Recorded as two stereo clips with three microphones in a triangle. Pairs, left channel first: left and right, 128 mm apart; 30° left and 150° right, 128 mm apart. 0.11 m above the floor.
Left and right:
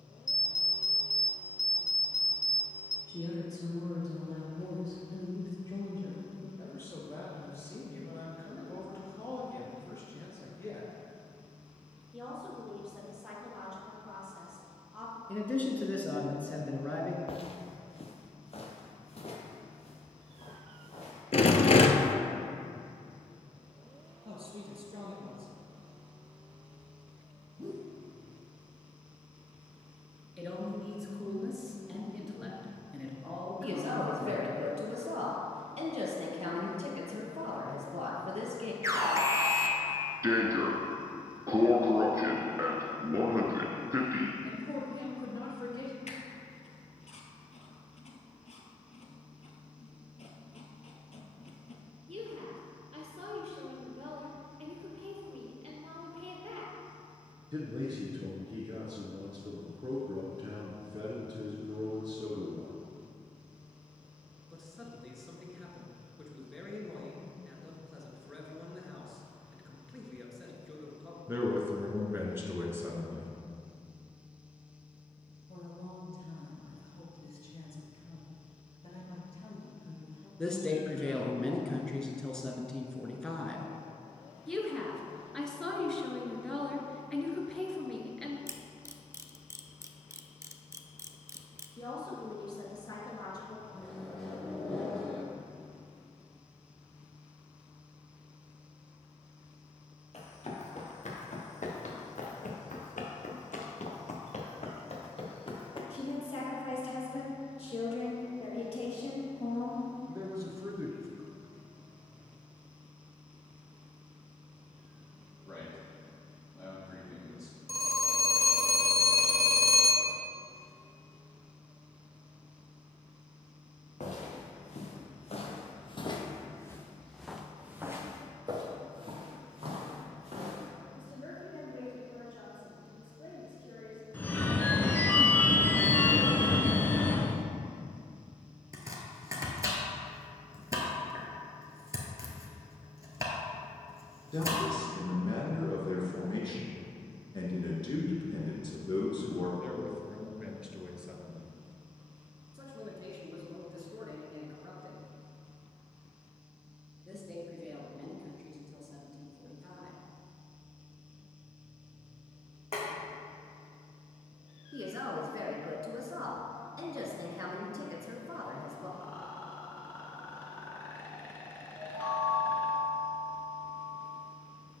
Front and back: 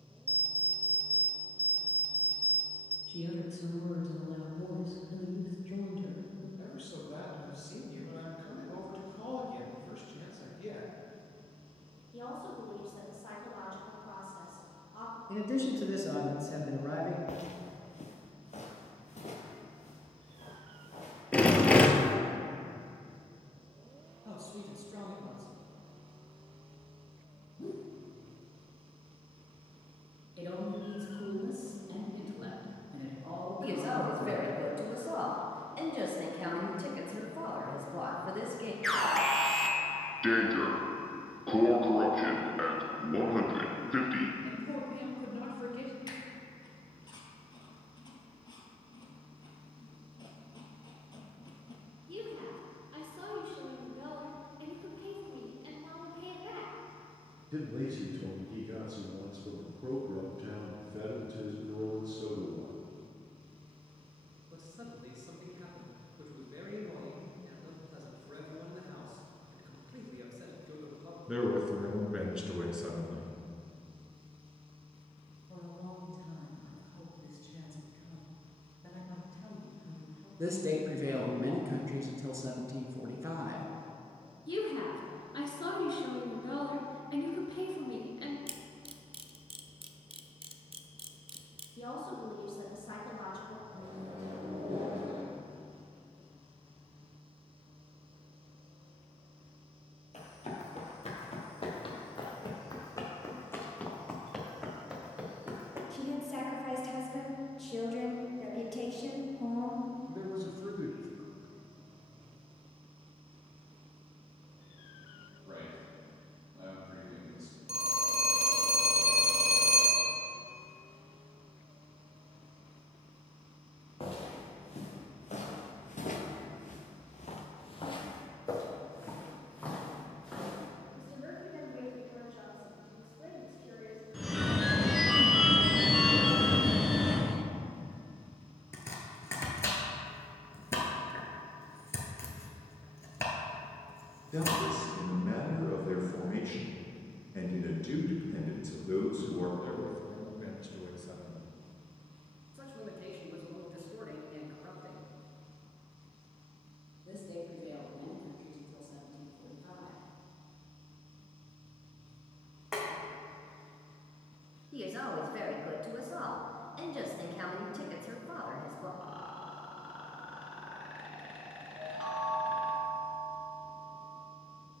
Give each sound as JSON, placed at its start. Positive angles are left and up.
{"t": 0.3, "sound": "an alarm clock", "azimuth_deg": -140, "distance_m": 1.0}
{"t": 3.1, "sound": "a woman speaking", "azimuth_deg": 35, "distance_m": 2.5}
{"t": 6.6, "sound": "a man speaking", "azimuth_deg": 25, "distance_m": 3.0}
{"t": 12.1, "sound": "a woman speaking", "azimuth_deg": -5, "distance_m": 3.0}
{"t": 15.3, "sound": "a man speaking", "azimuth_deg": 35, "distance_m": 1.1}
{"t": 17.3, "sound": "footsteps", "azimuth_deg": 50, "distance_m": 0.8}
{"t": 21.3, "sound": "a rattle", "azimuth_deg": 105, "distance_m": 0.6}
{"t": 24.2, "sound": "a man speaking", "azimuth_deg": -95, "distance_m": 1.9}
{"t": 27.6, "sound": "a whoosh", "azimuth_deg": -30, "distance_m": 1.2}
{"t": 30.4, "sound": "a man speaking", "azimuth_deg": -175, "distance_m": 2.0}
{"t": 33.6, "sound": "a woman speaking", "azimuth_deg": -80, "distance_m": 2.0}
{"t": 38.8, "sound": "an alarm", "azimuth_deg": -55, "distance_m": 0.9}
{"t": 44.4, "sound": "a woman speaking", "azimuth_deg": 45, "distance_m": 1.8}
{"t": 46.1, "sound": "a squeak", "azimuth_deg": 80, "distance_m": 1.3}
{"t": 52.1, "sound": "a woman speaking", "azimuth_deg": -110, "distance_m": 2.5}
{"t": 57.5, "sound": "a man speaking", "azimuth_deg": -115, "distance_m": 1.4}
{"t": 64.5, "sound": "a man speaking", "azimuth_deg": 180, "distance_m": 1.9}
{"t": 71.3, "sound": "a man speaking", "azimuth_deg": -80, "distance_m": 1.2}
{"t": 75.5, "sound": "a woman speaking", "azimuth_deg": 90, "distance_m": 2.5}
{"t": 80.4, "sound": "a woman speaking", "azimuth_deg": 170, "distance_m": 1.2}
{"t": 84.5, "sound": "a woman speaking", "azimuth_deg": 10, "distance_m": 1.4}
{"t": 88.5, "sound": "a camera shutter", "azimuth_deg": -150, "distance_m": 0.5}
{"t": 91.8, "sound": "a woman speaking", "azimuth_deg": 50, "distance_m": 2.0}
{"t": 93.7, "sound": "a microwave", "azimuth_deg": 170, "distance_m": 3.0}
{"t": 100.1, "sound": "running footsteps", "azimuth_deg": 60, "distance_m": 3.0}
{"t": 105.9, "sound": "a woman speaking", "azimuth_deg": 120, "distance_m": 2.5}
{"t": 110.1, "sound": "a man speaking", "azimuth_deg": -130, "distance_m": 1.2}
{"t": 115.5, "sound": "a man speaking", "azimuth_deg": 155, "distance_m": 3.0}
{"t": 117.7, "sound": "a phone ringing", "azimuth_deg": -155, "distance_m": 1.6}
{"t": 124.0, "sound": "footsteps", "azimuth_deg": 70, "distance_m": 2.5}
{"t": 130.9, "sound": "a woman speaking", "azimuth_deg": 130, "distance_m": 3.0}
{"t": 134.1, "sound": "a phone ringing", "azimuth_deg": 125, "distance_m": 0.6}
{"t": 138.7, "sound": "chopping", "azimuth_deg": -35, "distance_m": 1.4}
{"t": 144.3, "sound": "a man speaking", "azimuth_deg": 80, "distance_m": 1.8}
{"t": 149.6, "sound": "a man speaking", "azimuth_deg": -10, "distance_m": 1.4}
{"t": 152.5, "sound": "a man speaking", "azimuth_deg": -90, "distance_m": 1.7}
{"t": 157.1, "sound": "a woman speaking", "azimuth_deg": 0, "distance_m": 2.5}
{"t": 162.7, "sound": "boiling", "azimuth_deg": 125, "distance_m": 3.0}
{"t": 164.7, "sound": "a woman speaking", "azimuth_deg": -80, "distance_m": 1.2}
{"t": 169.0, "sound": "a rattle", "azimuth_deg": 135, "distance_m": 1.6}
{"t": 171.8, "sound": "a chime", "azimuth_deg": 135, "distance_m": 1.8}